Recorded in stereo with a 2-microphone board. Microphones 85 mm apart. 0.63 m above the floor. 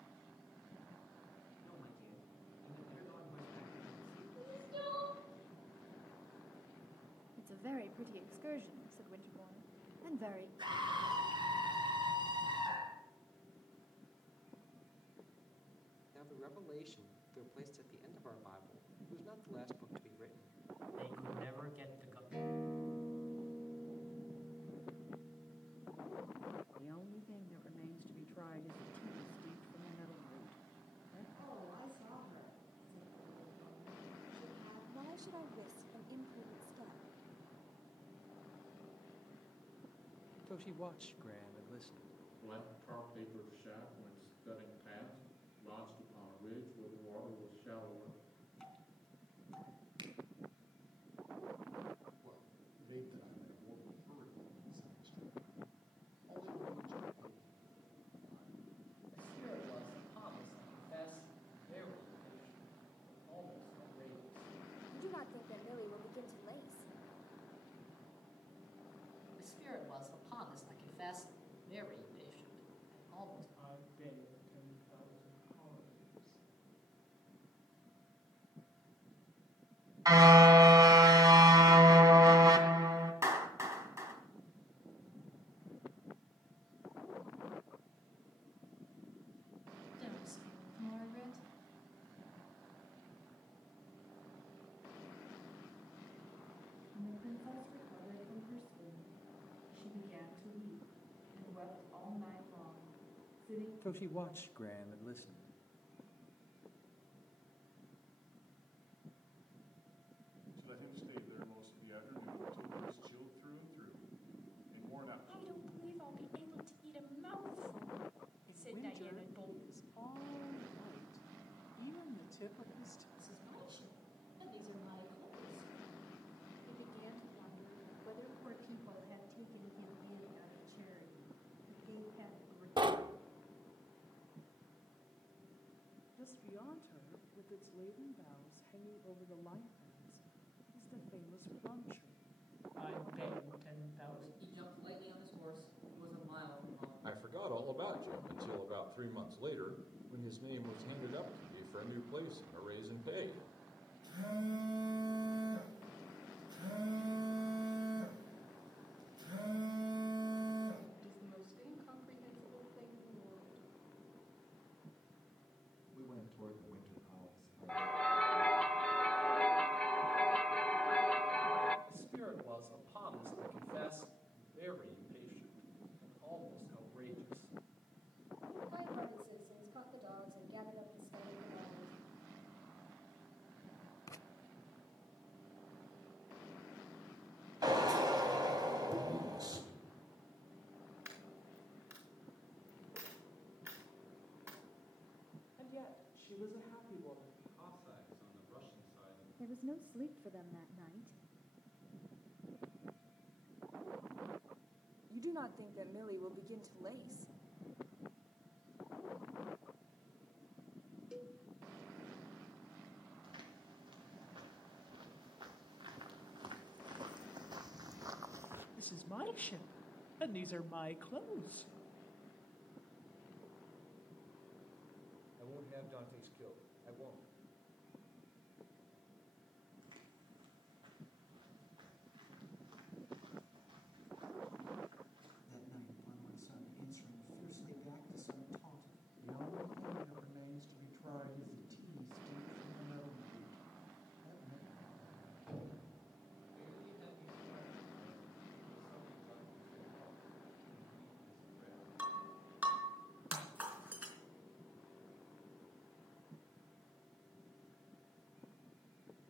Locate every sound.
1.6 s a man speaking: 20° left (ahead or behind), 7 m
4.3 s crying: 75° right (ahead or behind), 8 m
7.4 s a woman speaking: 25° right (ahead or behind), 0.7 m
10.6 s a scream: 65° right (ahead or behind), 8.5 m
16.1 s a man speaking: 5° left (ahead or behind), 1.7 m
21.0 s a man speaking: 20° right (ahead or behind), 4.5 m
22.3 s a guitar: 10° right (ahead or behind), 10 m
26.8 s a woman speaking: 20° left (ahead or behind), 0.7 m
31.4 s a woman speaking: 75° right (ahead or behind), 6.5 m
34.9 s a woman speaking: 50° right (ahead or behind), 1.0 m
40.5 s a man speaking: 10° left (ahead or behind), 0.6 m
42.3 s a man speaking: 5° left (ahead or behind), 9.5 m
48.6 s dripping: 5° left (ahead or behind), 3.5 m
50.0 s a finger snap: 75° right (ahead or behind), 2 m
52.2 s a man speaking: 75° right (ahead or behind), 5 m
59.1 s a man speaking: 15° left (ahead or behind), 3.5 m
64.9 s a woman speaking: 45° left (ahead or behind), 1.2 m
69.4 s a man speaking: 5° right (ahead or behind), 4 m
73.6 s a woman speaking: 5° left (ahead or behind), 5 m
80.0 s a car horn: 50° right (ahead or behind), 2.5 m
83.2 s a clap: 35° right (ahead or behind), 3.5 m
90.0 s a woman speaking: 5° right (ahead or behind), 3.5 m
96.9 s a woman speaking: 10° right (ahead or behind), 3.5 m
103.8 s a man speaking: 30° left (ahead or behind), 0.8 m
110.6 s a man speaking: 60° right (ahead or behind), 3.5 m
115.3 s a woman speaking: 10° right (ahead or behind), 3 m
118.5 s a woman speaking: 45° left (ahead or behind), 1.0 m
123.2 s a woman speaking: 80° right, 5.5 m
126.7 s a woman speaking: 35° left (ahead or behind), 2.0 m
128.4 s a woman speaking: 40° right (ahead or behind), 4 m
132.8 s knocking: 65° right (ahead or behind), 0.9 m
136.2 s a woman speaking: 25° left (ahead or behind), 0.9 m
142.8 s a woman speaking: 5° right (ahead or behind), 4.5 m
144.4 s a man speaking: 70° right (ahead or behind), 7 m
147.0 s a man speaking: 55° right (ahead or behind), 1.8 m
154.0 s a phone buzzing: 60° right (ahead or behind), 5.5 m
161.0 s a woman speaking: 15° right (ahead or behind), 3 m
165.9 s a man speaking: centre (ahead or behind), 5 m
167.7 s a bell: 15° left (ahead or behind), 0.8 m
171.9 s a man speaking: 30° right (ahead or behind), 3 m
178.7 s a woman speaking: 70° right (ahead or behind), 3.5 m
184.1 s writing: 40° left (ahead or behind), 0.5 m
187.6 s a drill: 50° right (ahead or behind), 4 m
191.1 s a dropped coin: 30° right (ahead or behind), 4.5 m
195.6 s a woman speaking: 30° left (ahead or behind), 1.8 m
197.4 s a man speaking: 15° right (ahead or behind), 6.5 m
199.4 s a woman speaking: 20° right (ahead or behind), 0.7 m
205.1 s a woman speaking: 45° right (ahead or behind), 0.8 m
211.1 s a cowbell: 10° right (ahead or behind), 0.8 m
213.2 s footsteps: 80° right, 4.5 m; by 218.7 s 25° right (ahead or behind), 0.8 m
218.8 s a woman speaking: 20° left (ahead or behind), 0.8 m
225.4 s a man speaking: 25° right (ahead or behind), 2 m
229.8 s footsteps: 75° right (ahead or behind), 2.5 m; by 235.4 s 85° right, 7.5 m
235.5 s a man speaking: 35° left (ahead or behind), 4.5 m
239.2 s a woman speaking: 50° right (ahead or behind), 4 m
244.7 s a sliding door: 10° right (ahead or behind), 4 m
246.6 s a man speaking: 10° left (ahead or behind), 4.5 m
252.0 s breaking glass: 20° right (ahead or behind), 4 m